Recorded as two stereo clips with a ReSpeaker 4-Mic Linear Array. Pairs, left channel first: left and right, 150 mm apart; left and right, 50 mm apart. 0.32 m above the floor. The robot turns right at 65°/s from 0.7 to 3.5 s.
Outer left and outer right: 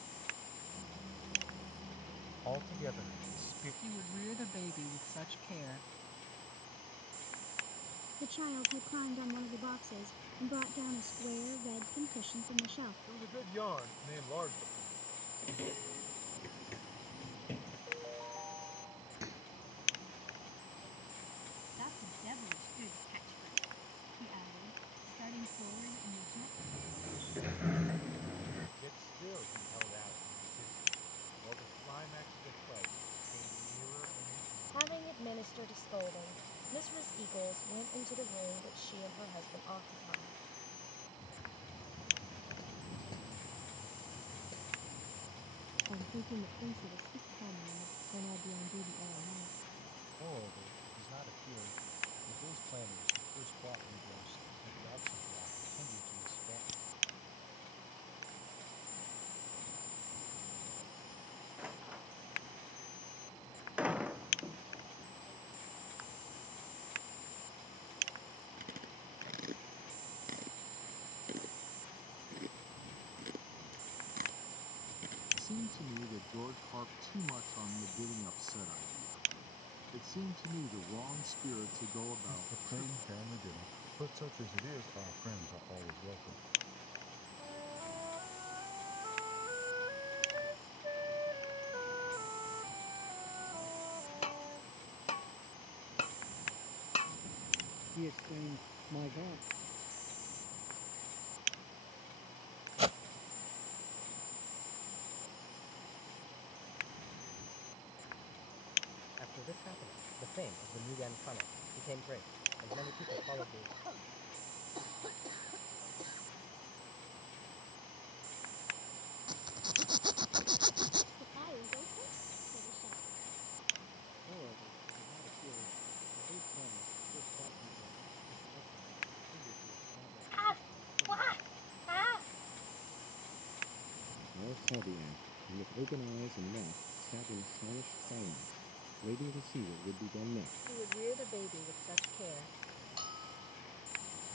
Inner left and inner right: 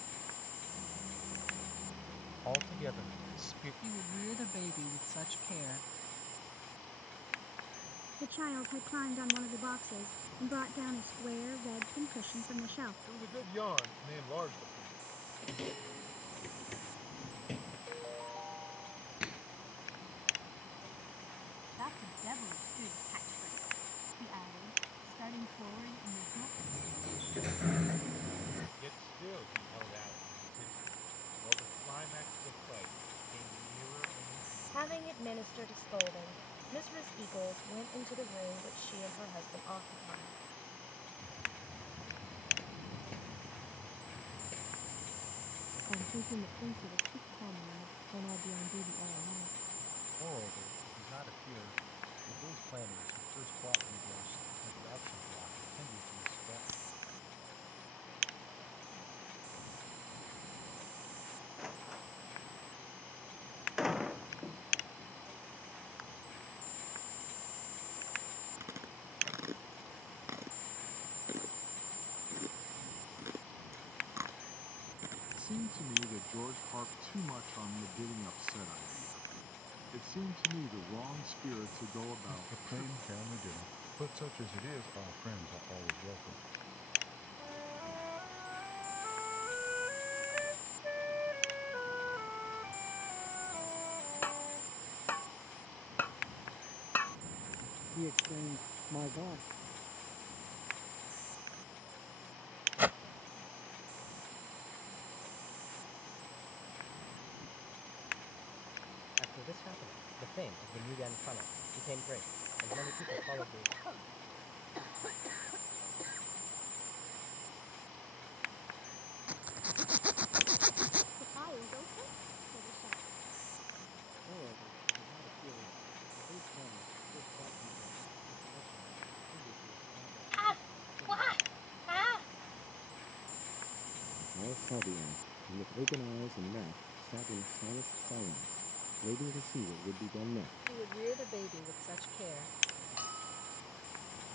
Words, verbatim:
Altogether, the spirit. He would rear the baby with such care. The child had climbed on one of the boxes and brought down a square red pincushion from the shelf. It was a good yarn, and they enlarged upon it. That's a devilish big catchphrase, he added, starting forward in the hut. Yet still he held out and resisted, while the climax of the fight came nearer and nearer. Having administered a scolding, Missus Eagles went into the room which she and her husband occupied. I'm thinking the printer will keep Comrade, then I'll be on duty all night. Moreover, it does not appear that those planners who first bought Weborst at the auction block intended to establish. It seemed to me that George harped too much on the getting upset idea. It seemed to me the wrong spirit to go about. A plain family dinner, but such as it is, our friends are always welcome. He exclaimed, "My God." After this happening, the fame of the Mugen Kane became great, as many people followed the... The fire's open, said a chef. Moreover, it does not appear that those planners who first bought Weborst at the auction block intended to establish... Ah! Wah! Ah! All saw the act, and with open eyes and mouth sat in astonished silence, waiting to see what would be done next. He would rear the baby with such care.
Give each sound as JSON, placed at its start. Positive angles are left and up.
{"t": 2.5, "sound": "a man speaking", "azimuth_deg": 130}
{"t": 3.8, "sound": "a woman speaking", "side_deg": 5}
{"t": 8.2, "sound": "a woman speaking", "side_deg": -40}
{"t": 13.1, "sound": "a man speaking", "side_deg": 10}
{"t": 15.4, "sound": "a bell", "side_deg": 15}
{"t": 17.9, "sound": "a ringtone", "side_deg": -10}
{"t": 19.2, "sound": "a microwave", "side_deg": -20}
{"t": 21.8, "sound": "a woman speaking", "side_deg": -65}
{"t": 26.6, "sound": "a sliding door", "side_deg": -10}
{"t": 28.8, "sound": "a man speaking", "side_deg": 25}
{"t": 34.7, "sound": "a woman speaking", "side_deg": 35}
{"t": 41.2, "sound": "a hiss", "side_deg": 30}
{"t": 45.9, "sound": "a woman speaking", "side_deg": -40}
{"t": 50.2, "sound": "a man speaking", "side_deg": -45}
{"t": 56.7, "sound": "a crack", "side_deg": -60}
{"t": 61.6, "sound": "a door slam", "side_deg": -10}
{"t": 68.6, "sound": "chewing", "side_deg": -75}
{"t": 75.4, "sound": "a man speaking", "side_deg": -30}
{"t": 82.3, "sound": "a man speaking", "side_deg": -25}
{"t": 87.4, "sound": "a flute", "side_deg": -30}
{"t": 94.2, "sound": "tapping", "side_deg": 50}
{"t": 98.0, "sound": "a man speaking", "side_deg": -80}
{"t": 102.8, "sound": "a whoosh", "side_deg": -40}
{"t": 109.2, "sound": "a man speaking", "side_deg": 15}
{"t": 112.7, "sound": "a cough", "side_deg": -30}
{"t": 119.3, "sound": "a zipper", "side_deg": -30}
{"t": 121.2, "sound": "a woman speaking", "side_deg": -45}
{"t": 124.3, "sound": "a man speaking", "side_deg": -15}
{"t": 130.3, "sound": "a scream", "side_deg": 15}
{"t": 134.3, "sound": "a man speaking", "side_deg": -70}
{"t": 140.7, "sound": "a woman speaking", "side_deg": 10}
{"t": 143.0, "sound": "a bell", "side_deg": -35}